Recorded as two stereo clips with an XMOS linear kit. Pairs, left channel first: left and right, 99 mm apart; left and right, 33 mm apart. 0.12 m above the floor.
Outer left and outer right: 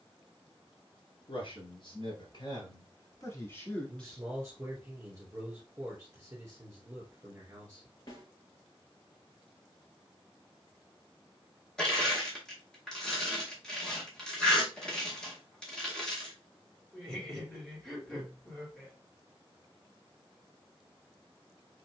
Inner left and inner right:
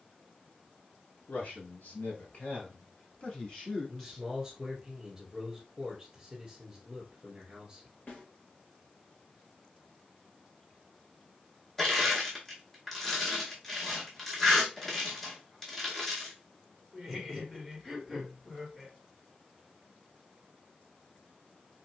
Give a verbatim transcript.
Russians never can, but he shoots. In small square panes of rose quartz, the citizens look from their house.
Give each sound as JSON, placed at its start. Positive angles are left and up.
{"t": 1.3, "sound": "a man speaking", "side_deg": 60, "distance_m": 2.5}
{"t": 3.9, "sound": "a man speaking", "side_deg": -20, "distance_m": 2.5}
{"t": 8.1, "sound": "a snare drum", "side_deg": 50, "distance_m": 2.5}
{"t": 11.8, "sound": "crushing", "side_deg": 10, "distance_m": 1.7}
{"t": 16.9, "sound": "laughter", "side_deg": 0, "distance_m": 2.5}